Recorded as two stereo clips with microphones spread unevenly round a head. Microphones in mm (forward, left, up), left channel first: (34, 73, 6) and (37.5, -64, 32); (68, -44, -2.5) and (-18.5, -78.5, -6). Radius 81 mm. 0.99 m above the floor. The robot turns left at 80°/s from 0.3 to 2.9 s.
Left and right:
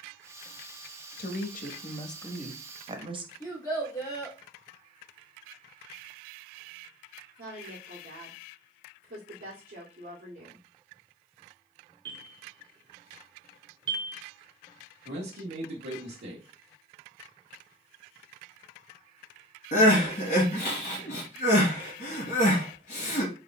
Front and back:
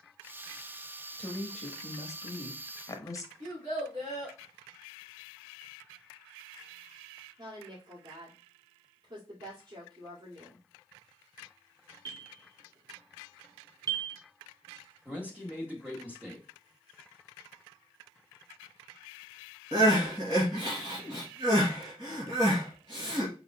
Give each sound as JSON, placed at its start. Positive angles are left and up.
{"t": 1.2, "sound": "a woman speaking", "azimuth_deg": 105, "distance_m": 1.3}
{"t": 3.4, "sound": "a child speaking", "azimuth_deg": 160, "distance_m": 2.5}
{"t": 7.4, "sound": "a woman speaking", "azimuth_deg": -125, "distance_m": 2.5}
{"t": 12.1, "sound": "a bell", "azimuth_deg": -135, "distance_m": 0.9}
{"t": 15.1, "sound": "a man speaking", "azimuth_deg": -85, "distance_m": 1.5}
{"t": 19.7, "sound": "crying", "azimuth_deg": 140, "distance_m": 2.5}